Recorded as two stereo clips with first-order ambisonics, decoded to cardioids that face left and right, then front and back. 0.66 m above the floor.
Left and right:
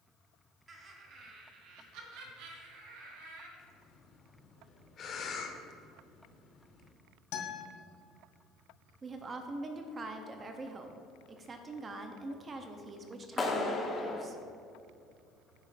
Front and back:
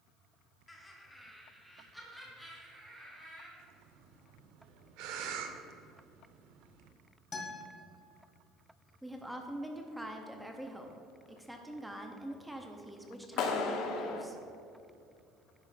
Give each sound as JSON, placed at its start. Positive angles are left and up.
{"t": 0.7, "sound": "laughter", "azimuth_deg": -60, "distance_m": 1.1}
{"t": 3.6, "sound": "breathing", "azimuth_deg": 150, "distance_m": 0.8}
{"t": 7.3, "sound": "a guitar", "azimuth_deg": 65, "distance_m": 1.5}
{"t": 9.0, "sound": "a woman speaking", "azimuth_deg": -95, "distance_m": 0.5}
{"t": 13.4, "sound": "a clap", "azimuth_deg": 20, "distance_m": 0.8}